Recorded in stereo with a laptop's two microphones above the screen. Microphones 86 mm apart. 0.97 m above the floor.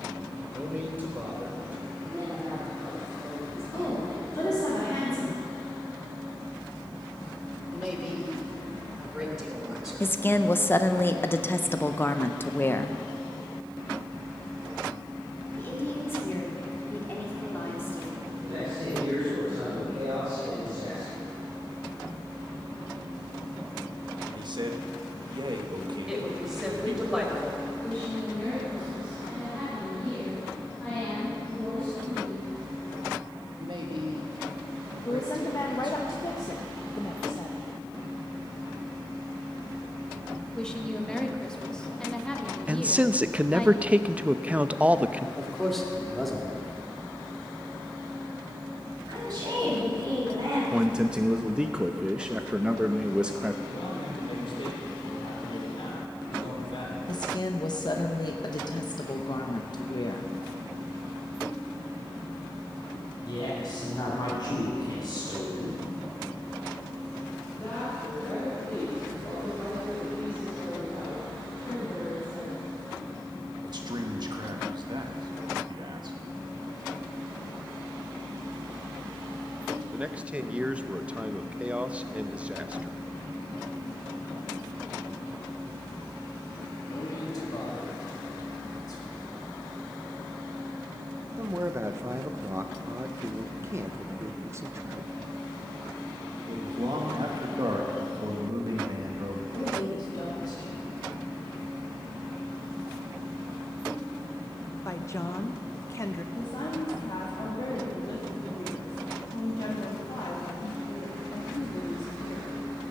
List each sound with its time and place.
0.5 s a man speaking: 20° right (ahead or behind), 3.5 m
2.0 s a woman speaking: 35° right (ahead or behind), 5.5 m
3.7 s a woman speaking: 25° left (ahead or behind), 3 m
7.7 s a man speaking: 5° right (ahead or behind), 3.5 m
10.0 s a woman speaking: 25° left (ahead or behind), 0.6 m
15.6 s a woman speaking: 25° left (ahead or behind), 1.9 m
18.4 s a man speaking: 40° right (ahead or behind), 4.5 m
24.3 s a man speaking: 60° right (ahead or behind), 1.0 m
26.1 s a woman speaking: 5° right (ahead or behind), 4.5 m
27.8 s a woman speaking: centre (ahead or behind), 5 m
33.6 s a man speaking: 60° right (ahead or behind), 1.0 m
35.0 s a woman speaking: 40° left (ahead or behind), 1.0 m
40.5 s a woman speaking: 10° left (ahead or behind), 1.3 m
42.7 s a man speaking: 15° right (ahead or behind), 0.6 m
45.4 s a man speaking: centre (ahead or behind), 2.5 m
49.1 s a woman speaking: 45° right (ahead or behind), 6 m
50.7 s a man speaking: 10° right (ahead or behind), 0.6 m
53.6 s a man speaking: 80° left, 3 m
57.1 s a woman speaking: 55° left (ahead or behind), 0.8 m
63.2 s a woman speaking: 50° left (ahead or behind), 2 m
67.5 s a woman speaking: 25° left (ahead or behind), 4 m
73.6 s a man speaking: 55° right (ahead or behind), 1.6 m
79.9 s a man speaking: 15° right (ahead or behind), 0.7 m
86.9 s a man speaking: 45° left (ahead or behind), 2 m
91.4 s a man speaking: 30° right (ahead or behind), 0.6 m
96.5 s a man speaking: 55° right (ahead or behind), 1.6 m
99.5 s a woman speaking: 45° left (ahead or behind), 2.5 m
104.8 s a woman speaking: 35° left (ahead or behind), 0.6 m
106.3 s a woman speaking: 60° left (ahead or behind), 1.5 m